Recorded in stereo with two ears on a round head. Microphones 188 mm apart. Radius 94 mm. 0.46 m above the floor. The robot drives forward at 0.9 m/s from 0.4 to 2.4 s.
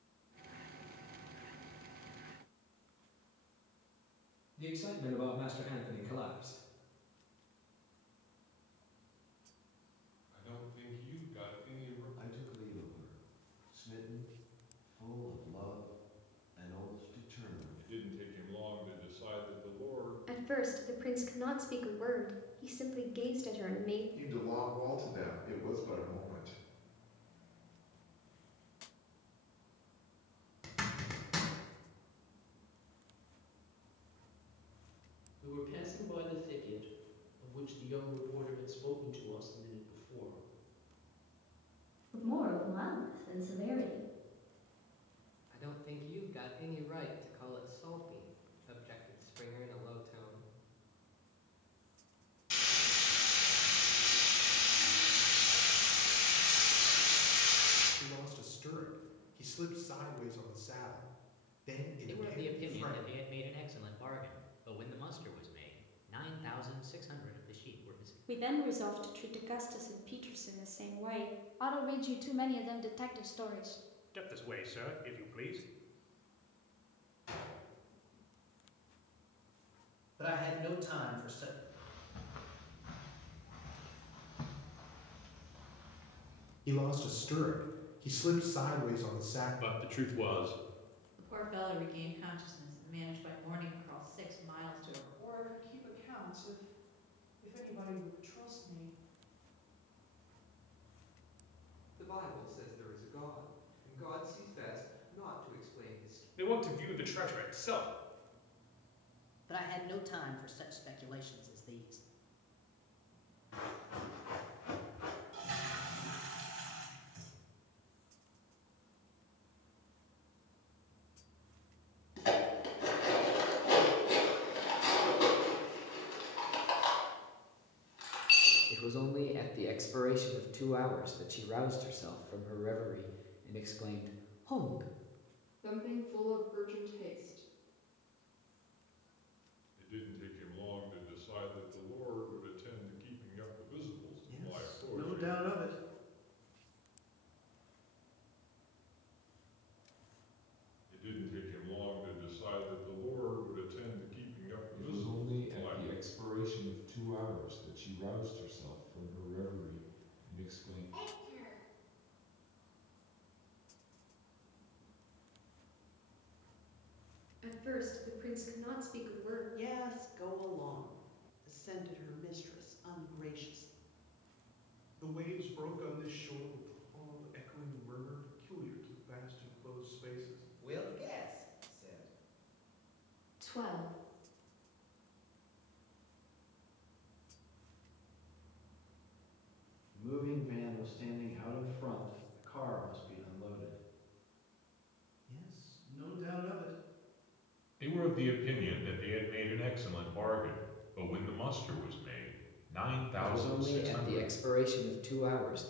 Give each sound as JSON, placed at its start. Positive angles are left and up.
{"t": 4.6, "sound": "a man speaking", "side_deg": 30, "distance_m": 2.5}
{"t": 10.3, "sound": "a man speaking", "side_deg": 25, "distance_m": 2.0}
{"t": 12.2, "sound": "a man speaking", "side_deg": 10, "distance_m": 3.0}
{"t": 17.8, "sound": "a man speaking", "side_deg": -35, "distance_m": 1.0}
{"t": 20.3, "sound": "a woman speaking", "side_deg": -5, "distance_m": 0.9}
{"t": 24.1, "sound": "a woman speaking", "side_deg": 60, "distance_m": 2.5}
{"t": 30.6, "sound": "a zipper", "side_deg": 0, "distance_m": 1.3}
{"t": 35.4, "sound": "a woman speaking", "side_deg": 45, "distance_m": 1.9}
{"t": 42.1, "sound": "a woman speaking", "side_deg": -10, "distance_m": 2.5}
{"t": 45.5, "sound": "a man speaking", "side_deg": 10, "distance_m": 1.2}
{"t": 52.5, "sound": "frying", "side_deg": 40, "distance_m": 1.8}
{"t": 58.0, "sound": "a man speaking", "side_deg": 35, "distance_m": 1.3}
{"t": 62.1, "sound": "a man speaking", "side_deg": 45, "distance_m": 1.0}
{"t": 68.3, "sound": "a woman speaking", "side_deg": -30, "distance_m": 0.8}
{"t": 71.6, "sound": "a woman speaking", "side_deg": 20, "distance_m": 0.8}
{"t": 74.1, "sound": "a man speaking", "side_deg": 0, "distance_m": 0.8}
{"t": 77.3, "sound": "a gunshot", "side_deg": 75, "distance_m": 2.0}
{"t": 80.2, "sound": "a man speaking", "side_deg": -25, "distance_m": 1.6}
{"t": 81.6, "sound": "footsteps", "side_deg": 70, "distance_m": 1.8}
{"t": 86.7, "sound": "a man speaking", "side_deg": 25, "distance_m": 0.9}
{"t": 89.6, "sound": "a man speaking", "side_deg": 35, "distance_m": 0.9}
{"t": 91.2, "sound": "a woman speaking", "side_deg": -35, "distance_m": 1.2}
{"t": 95.2, "sound": "a woman speaking", "side_deg": 35, "distance_m": 2.5}
{"t": 102.0, "sound": "a woman speaking", "side_deg": 35, "distance_m": 1.5}
{"t": 106.4, "sound": "a man speaking", "side_deg": 45, "distance_m": 1.3}
{"t": 109.5, "sound": "a man speaking", "side_deg": 20, "distance_m": 0.7}
{"t": 113.5, "sound": "running footsteps", "side_deg": 65, "distance_m": 2.5}
{"t": 115.3, "sound": "a toilet flushing", "side_deg": -60, "distance_m": 0.7}
{"t": 122.2, "sound": "dishes clattering", "side_deg": 55, "distance_m": 2.5}
{"t": 128.7, "sound": "a man speaking", "side_deg": 15, "distance_m": 0.8}
{"t": 135.6, "sound": "a woman speaking", "side_deg": 35, "distance_m": 1.5}
{"t": 139.8, "sound": "a man speaking", "side_deg": 50, "distance_m": 1.3}
{"t": 144.3, "sound": "a man speaking", "side_deg": -10, "distance_m": 0.9}
{"t": 150.9, "sound": "a man speaking", "side_deg": 65, "distance_m": 2.5}
{"t": 154.8, "sound": "a man speaking", "side_deg": -15, "distance_m": 2.5}
{"t": 160.9, "sound": "a child speaking", "side_deg": 5, "distance_m": 2.5}
{"t": 167.4, "sound": "a woman speaking", "side_deg": -40, "distance_m": 1.3}
{"t": 169.6, "sound": "a woman speaking", "side_deg": 40, "distance_m": 1.1}
{"t": 175.0, "sound": "a man speaking", "side_deg": -5, "distance_m": 1.6}
{"t": 180.6, "sound": "a man speaking", "side_deg": -5, "distance_m": 1.7}
{"t": 183.4, "sound": "a woman speaking", "side_deg": 30, "distance_m": 1.6}
{"t": 189.9, "sound": "a man speaking", "side_deg": 30, "distance_m": 1.7}
{"t": 195.3, "sound": "a man speaking", "side_deg": -35, "distance_m": 1.9}
{"t": 197.8, "sound": "a man speaking", "side_deg": 0, "distance_m": 1.7}
{"t": 203.2, "sound": "a man speaking", "side_deg": 35, "distance_m": 1.0}